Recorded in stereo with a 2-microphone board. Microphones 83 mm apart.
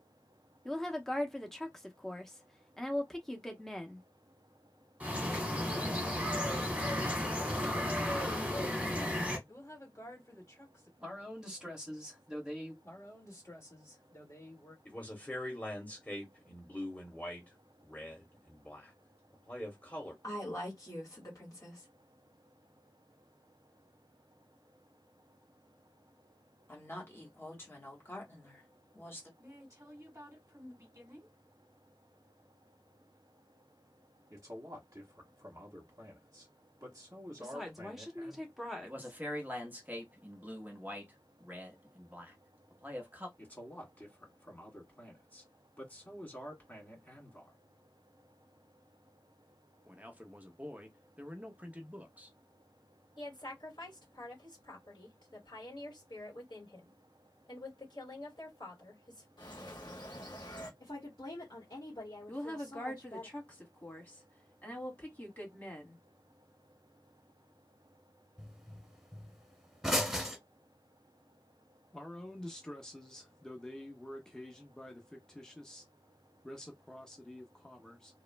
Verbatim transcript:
You will have a guard for the trucks, of course, and I will pick you good men. You will have a guard for the trucks. Our own distresses, though they our own distresses, though they were. It was a fairy landscape in blue and white, red and black, a play of color. I like you, said the princess. I'm not equal to an old gardener. Was the... May I tell you about it from the beginning? It's a lot different from other planets, but so is Besides, our planet. Besides, why shouldn't he take bribes? It was a fairy landscape in blue and white, red and black. A play of color. It's a lot different from other planets, but so is our planet Anvar. When Alfred was a boy, there were no printed books. He had sacrificed part of his property to the pioneer spirit within him, and with the killing of their father, his... If I could blame it on anybody, I would. You will have a so guard for better. The trucks, of course, and I will pick you good men. Our own distresses, though they were occasioned by the fictitious reciprocity of commerce,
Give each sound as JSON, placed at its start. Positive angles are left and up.
{"t": 0.7, "sound": "a woman speaking", "side_deg": 5, "distance_m": 0.6}
{"t": 5.0, "sound": "a bird", "side_deg": -15, "distance_m": 1.1}
{"t": 9.5, "sound": "a woman speaking", "side_deg": 40, "distance_m": 2.5}
{"t": 11.0, "sound": "a man speaking", "side_deg": -10, "distance_m": 1.4}
{"t": 12.8, "sound": "a man speaking", "side_deg": 35, "distance_m": 2.5}
{"t": 14.8, "sound": "a man speaking", "side_deg": 15, "distance_m": 1.0}
{"t": 20.2, "sound": "a woman speaking", "side_deg": 45, "distance_m": 1.5}
{"t": 26.7, "sound": "a woman speaking", "side_deg": 30, "distance_m": 1.2}
{"t": 29.4, "sound": "a woman speaking", "side_deg": -35, "distance_m": 1.0}
{"t": 34.3, "sound": "a man speaking", "side_deg": -40, "distance_m": 0.8}
{"t": 37.4, "sound": "a woman speaking", "side_deg": -5, "distance_m": 0.9}
{"t": 38.8, "sound": "a man speaking", "side_deg": -20, "distance_m": 0.9}
{"t": 43.4, "sound": "a man speaking", "side_deg": 20, "distance_m": 1.6}
{"t": 49.9, "sound": "a man speaking", "side_deg": -20, "distance_m": 0.6}
{"t": 53.2, "sound": "a woman speaking", "side_deg": 70, "distance_m": 2.0}
{"t": 59.4, "sound": "a bird", "side_deg": 65, "distance_m": 1.8}
{"t": 60.8, "sound": "a woman speaking", "side_deg": 55, "distance_m": 1.6}
{"t": 62.3, "sound": "a woman speaking", "side_deg": 25, "distance_m": 1.5}
{"t": 68.4, "sound": "a pop", "side_deg": -5, "distance_m": 0.9}
{"t": 71.9, "sound": "a man speaking", "side_deg": 10, "distance_m": 0.6}